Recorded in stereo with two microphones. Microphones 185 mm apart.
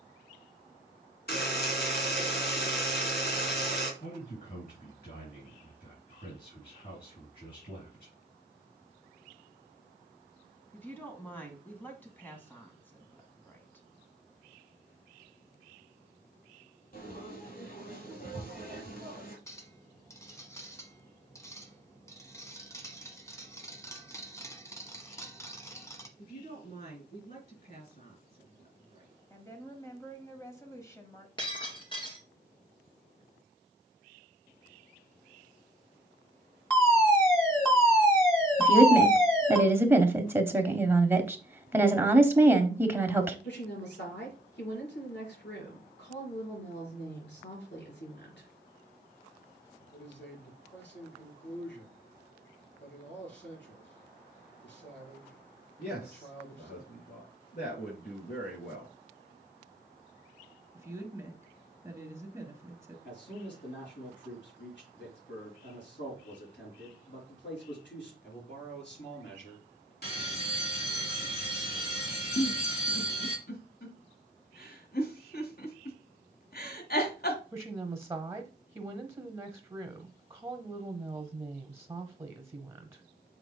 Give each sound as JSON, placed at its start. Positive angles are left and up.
{"t": 1.3, "sound": "a buzzer", "side_deg": 60, "distance_m": 2.5}
{"t": 4.0, "sound": "a man speaking", "side_deg": 60, "distance_m": 4.5}
{"t": 10.7, "sound": "a woman speaking", "side_deg": 10, "distance_m": 1.6}
{"t": 16.9, "sound": "frying", "side_deg": 50, "distance_m": 2.5}
{"t": 19.5, "sound": "a clink", "side_deg": 15, "distance_m": 1.1}
{"t": 26.2, "sound": "a woman speaking", "side_deg": 50, "distance_m": 4.5}
{"t": 29.3, "sound": "a woman speaking", "side_deg": 15, "distance_m": 1.1}
{"t": 31.4, "sound": "breaking glass", "side_deg": 25, "distance_m": 2.5}
{"t": 36.7, "sound": "a fire alarm", "side_deg": 15, "distance_m": 2.0}
{"t": 38.6, "sound": "a woman speaking", "side_deg": -10, "distance_m": 0.9}
{"t": 43.5, "sound": "a woman speaking", "side_deg": 75, "distance_m": 4.5}
{"t": 49.9, "sound": "a man speaking", "side_deg": 75, "distance_m": 4.0}
{"t": 55.8, "sound": "a man speaking", "side_deg": 55, "distance_m": 5.0}
{"t": 60.7, "sound": "a woman speaking", "side_deg": -15, "distance_m": 1.5}
{"t": 63.0, "sound": "a man speaking", "side_deg": 70, "distance_m": 4.5}
{"t": 68.2, "sound": "a man speaking", "side_deg": 75, "distance_m": 4.5}
{"t": 70.0, "sound": "a bell", "side_deg": 60, "distance_m": 2.5}
{"t": 72.4, "sound": "a giggle", "side_deg": 60, "distance_m": 1.4}
{"t": 77.5, "sound": "a woman speaking", "side_deg": -15, "distance_m": 1.0}